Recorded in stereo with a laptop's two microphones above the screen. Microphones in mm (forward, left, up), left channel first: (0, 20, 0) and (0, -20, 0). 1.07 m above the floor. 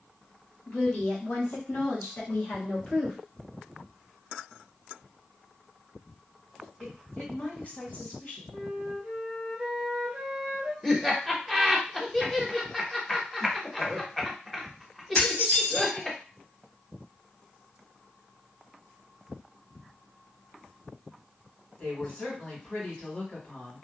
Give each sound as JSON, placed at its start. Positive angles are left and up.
{"t": 0.7, "sound": "a woman speaking", "side_deg": 50, "distance_m": 1.4}
{"t": 6.8, "sound": "a woman speaking", "side_deg": 55, "distance_m": 1.6}
{"t": 8.5, "sound": "a flute", "side_deg": -30, "distance_m": 0.7}
{"t": 10.8, "sound": "laughter", "side_deg": 5, "distance_m": 1.0}
{"t": 15.2, "sound": "dishes clattering", "side_deg": 25, "distance_m": 1.1}
{"t": 21.8, "sound": "a woman speaking", "side_deg": 40, "distance_m": 1.5}